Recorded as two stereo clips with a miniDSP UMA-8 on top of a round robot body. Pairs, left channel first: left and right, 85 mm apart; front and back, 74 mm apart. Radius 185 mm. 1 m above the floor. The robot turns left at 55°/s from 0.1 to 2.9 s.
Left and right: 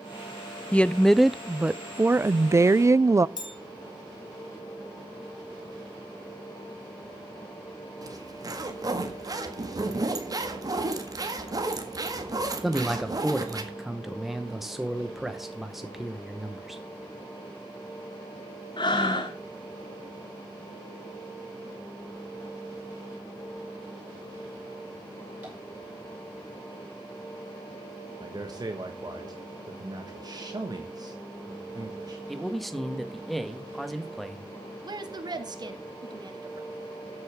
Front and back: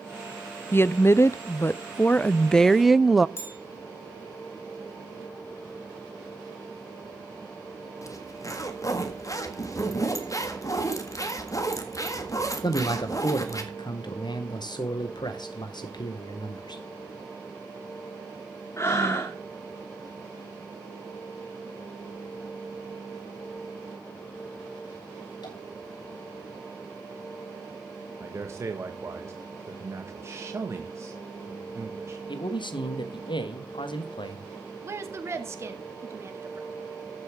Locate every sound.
0.7 s a woman speaking: 30° left, 0.5 m; by 3.3 s 95° right, 0.5 m
3.4 s a bell: 60° left, 1.0 m
8.0 s a zipper: 45° right, 1.7 m
12.6 s a man speaking: straight ahead, 1.1 m
18.8 s breathing: 60° left, 0.9 m
25.4 s tapping: 15° right, 6 m
28.2 s a man speaking: 125° right, 1.4 m
32.3 s a man speaking: straight ahead, 1.2 m
34.8 s a woman speaking: 125° right, 1.9 m